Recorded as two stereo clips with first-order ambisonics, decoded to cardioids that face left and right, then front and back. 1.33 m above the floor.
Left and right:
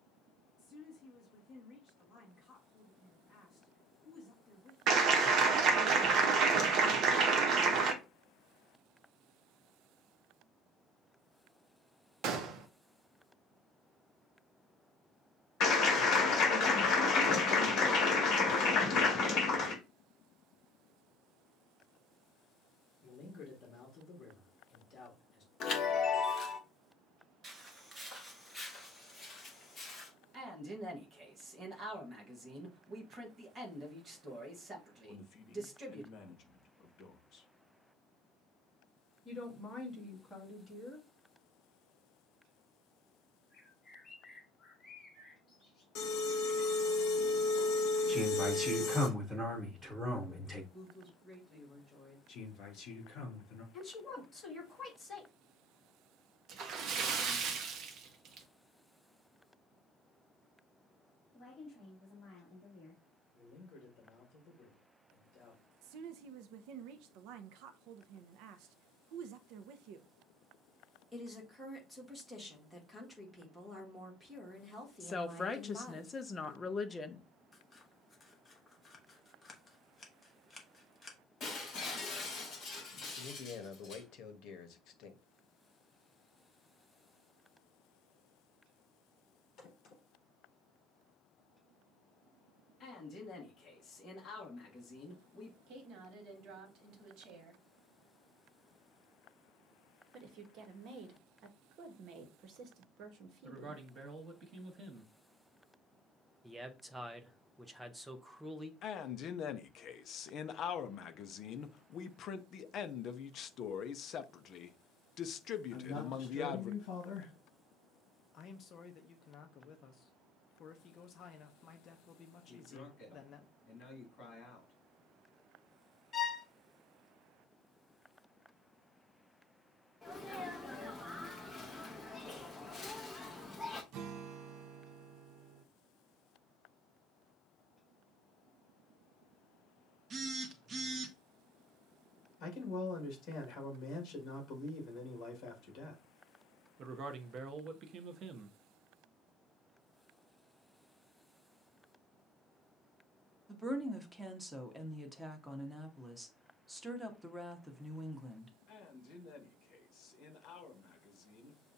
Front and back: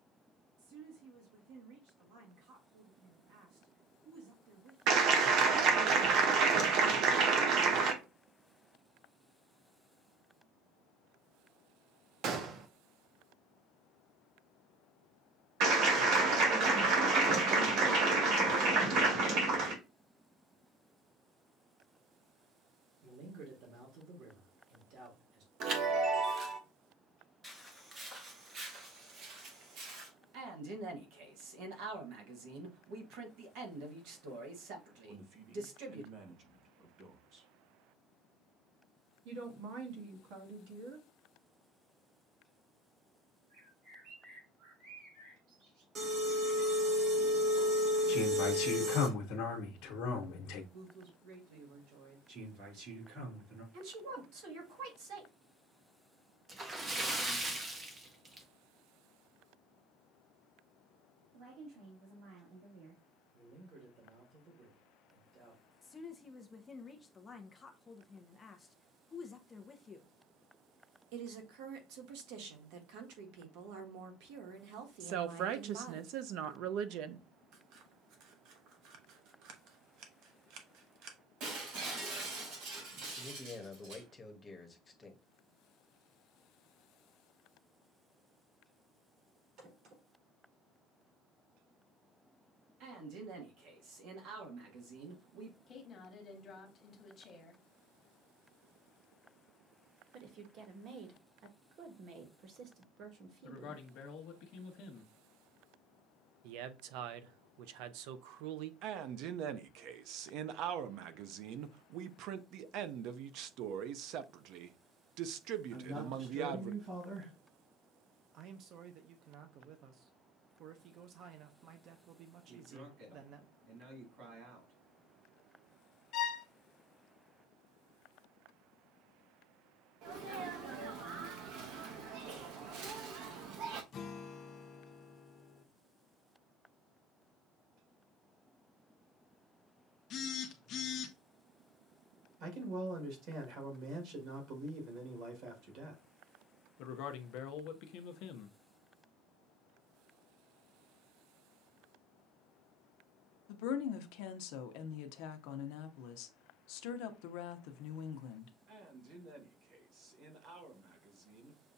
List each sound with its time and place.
0.6 s a woman speaking: 170° left, 1.6 m
4.9 s a clap: 140° right, 0.9 m
12.2 s a gunshot: 130° right, 0.6 m
15.6 s a clap: 145° left, 2 m
23.0 s a man speaking: 140° left, 1.4 m
25.6 s a chime: 140° left, 0.9 m
27.4 s footsteps: 105° right, 1.3 m; by 30.1 s 160° left, 2 m
30.3 s a man speaking: 160° right, 1.3 m
35.1 s a man speaking: 135° left, 1.4 m
39.2 s a woman speaking: 170° left, 2.5 m
43.5 s a bird: 150° left, 2.5 m
46.0 s an alarm: 125° left, 1.6 m
48.1 s a man speaking: straight ahead, 1.1 m
50.7 s a woman speaking: 175° right, 1.5 m
52.3 s a man speaking: 135° left, 3 m
53.7 s a woman speaking: 170° left, 2 m
56.5 s a splash: 115° right, 0.7 m
61.3 s a woman speaking: 155° left, 1.8 m
63.3 s a man speaking: 135° left, 1.5 m
65.8 s a woman speaking: 70° right, 0.6 m
71.1 s a woman speaking: straight behind, 1.3 m
75.0 s a woman speaking: 165° left, 0.5 m
77.5 s scissors: 165° left, 0.8 m
81.4 s breaking glass: 150° left, 2.5 m
83.2 s a man speaking: 70° left, 0.8 m
89.6 s a crack: 140° left, 4 m
92.8 s a man speaking: 160° left, 1.2 m
95.7 s a woman speaking: 60° right, 1.4 m
100.1 s a woman speaking: 130° right, 1.0 m
103.4 s a man speaking: 35° right, 1.2 m
106.4 s a man speaking: 175° right, 0.5 m
108.8 s a man speaking: 145° left, 0.5 m
115.7 s a man speaking: 120° left, 1.3 m
118.3 s a man speaking: 140° left, 0.6 m
122.5 s a man speaking: 140° left, 2.5 m
126.1 s a violin: 20° left, 0.6 m
130.0 s a sneeze: 175° left, 0.8 m
133.9 s a guitar: 55° right, 0.6 m
140.1 s a phone buzzing: 35° right, 0.8 m
142.4 s a man speaking: 140° left, 1.8 m
146.8 s a man speaking: 30° right, 0.6 m
153.5 s a woman speaking: 5° right, 0.7 m
158.7 s a man speaking: 135° left, 1.5 m